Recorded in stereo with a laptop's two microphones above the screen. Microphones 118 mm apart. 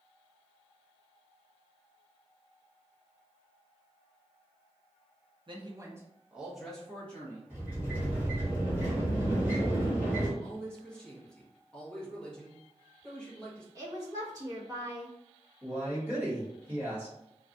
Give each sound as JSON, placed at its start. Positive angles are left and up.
{"t": 5.5, "sound": "a man speaking", "side_deg": -45, "distance_m": 0.6}
{"t": 7.5, "sound": "a sliding door", "side_deg": -15, "distance_m": 1.3}
{"t": 10.4, "sound": "a man speaking", "side_deg": 5, "distance_m": 0.9}
{"t": 13.8, "sound": "a woman speaking", "side_deg": -30, "distance_m": 0.9}
{"t": 15.6, "sound": "a man speaking", "side_deg": -20, "distance_m": 1.5}